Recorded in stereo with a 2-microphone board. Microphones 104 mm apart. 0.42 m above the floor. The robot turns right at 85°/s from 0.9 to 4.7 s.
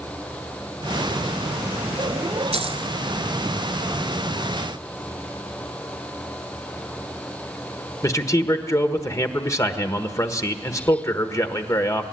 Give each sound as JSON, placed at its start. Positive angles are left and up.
{"t": 2.5, "sound": "a dropped coin", "side_deg": -80, "distance_m": 1.3}
{"t": 8.0, "sound": "a man speaking", "side_deg": 30, "distance_m": 1.3}